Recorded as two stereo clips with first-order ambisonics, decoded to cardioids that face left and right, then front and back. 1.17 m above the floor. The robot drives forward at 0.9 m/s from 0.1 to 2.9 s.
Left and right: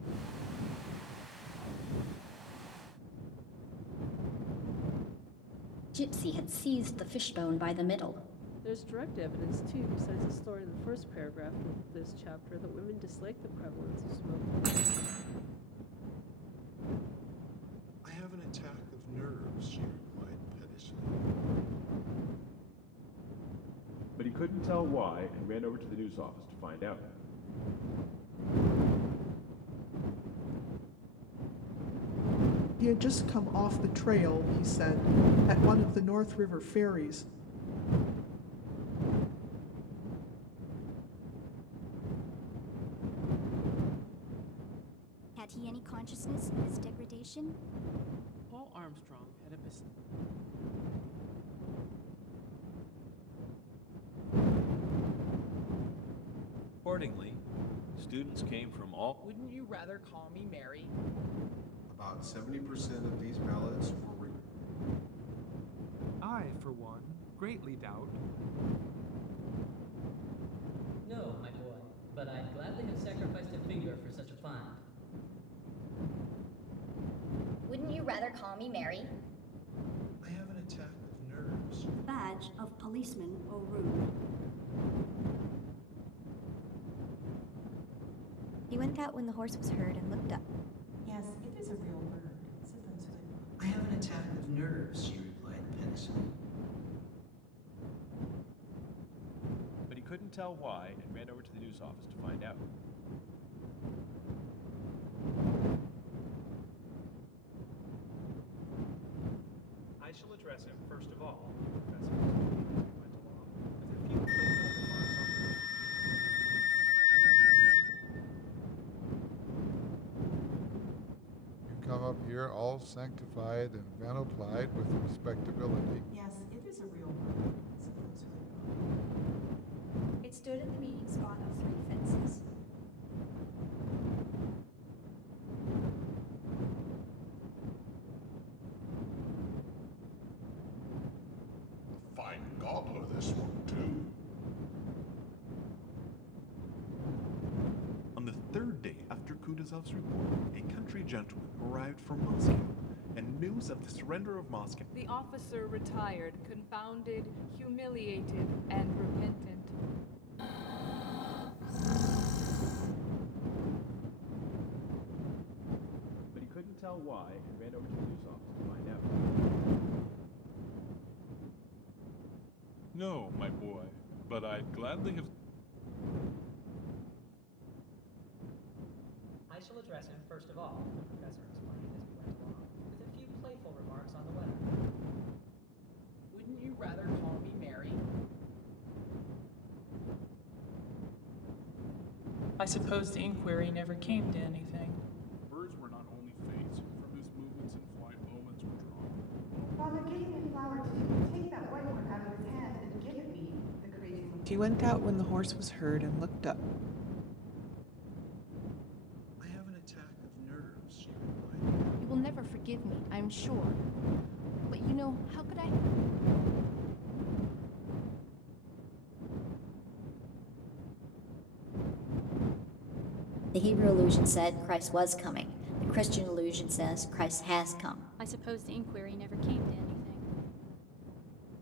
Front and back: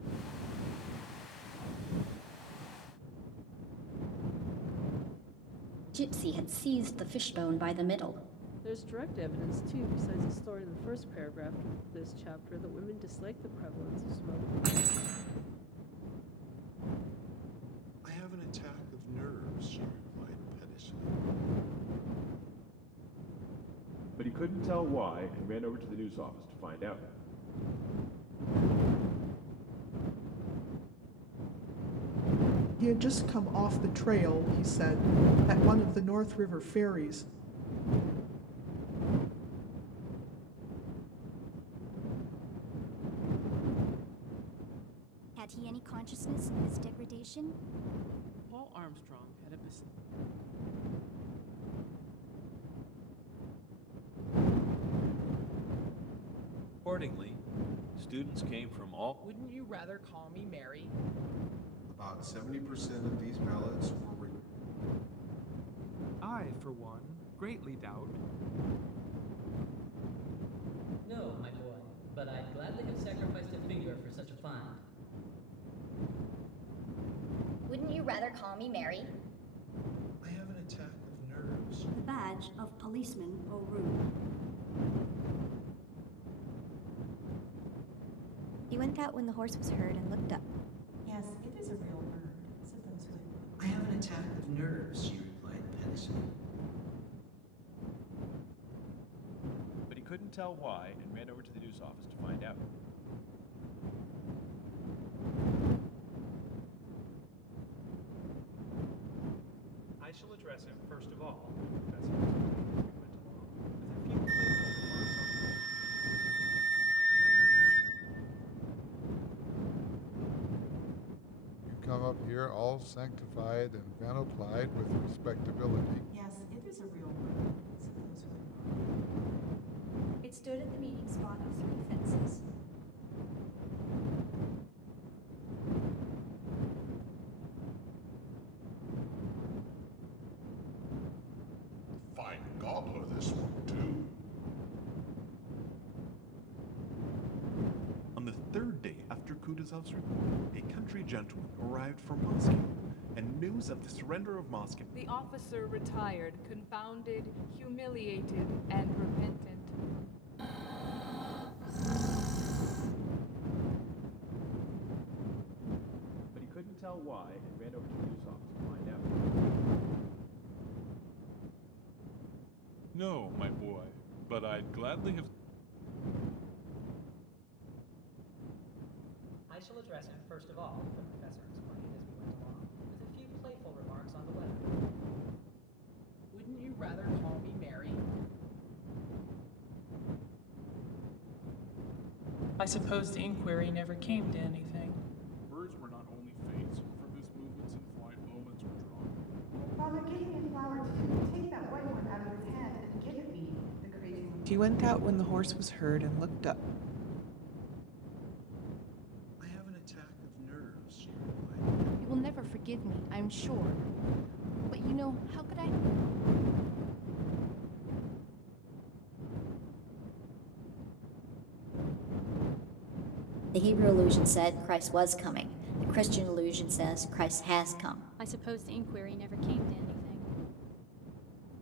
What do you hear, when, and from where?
5.9 s a woman speaking: 140° left, 2.5 m
8.6 s a woman speaking: 70° left, 0.7 m
14.6 s cutlery clinking: 140° right, 7.5 m
18.0 s a man speaking: 165° right, 1.9 m
24.2 s a man speaking: 110° left, 1.7 m
32.8 s a woman speaking: 120° left, 1.6 m
45.4 s a woman speaking: 155° left, 0.5 m
48.5 s a woman speaking: 175° right, 0.8 m
56.9 s a man speaking: 105° left, 1.5 m
59.2 s a woman speaking: 125° left, 1.4 m
61.9 s a man speaking: 125° left, 7 m
66.2 s a man speaking: 105° right, 0.8 m
71.0 s a man speaking: 160° right, 5.5 m
77.7 s a woman speaking: 155° right, 3 m
80.2 s a man speaking: 170° right, 5.5 m
82.0 s a woman speaking: 145° right, 3 m
88.7 s a woman speaking: 170° left, 1.0 m
91.0 s a woman speaking: 155° right, 6 m
93.6 s a man speaking: 160° left, 9 m
99.9 s a man speaking: 30° left, 1.3 m
110.0 s a man speaking: 120° left, 5 m
114.3 s a flute: 145° left, 8.5 m
121.7 s a man speaking: 10° right, 0.5 m
126.1 s a woman speaking: 160° left, 9 m
130.2 s a woman speaking: 125° left, 7.5 m
141.9 s a man speaking: 140° left, 6 m
148.2 s a man speaking: 140° left, 1.2 m
154.9 s a woman speaking: 45° left, 1.1 m
160.4 s snoring: 105° left, 1.4 m
166.3 s a man speaking: 105° left, 1.7 m
172.9 s a man speaking: 165° left, 0.9 m
179.5 s a man speaking: 140° right, 6.5 m
186.3 s a woman speaking: 85° left, 2.5 m
192.6 s a woman speaking: 45° left, 2.5 m
195.5 s a man speaking: 95° left, 3 m
199.8 s a woman speaking: 170° right, 8 m
204.5 s a woman speaking: 175° right, 1.2 m
209.4 s a man speaking: 140° right, 2.5 m
212.0 s a woman speaking: 125° left, 1.2 m
223.5 s a woman speaking: 160° left, 2.5 m
228.2 s a woman speaking: 135° right, 0.5 m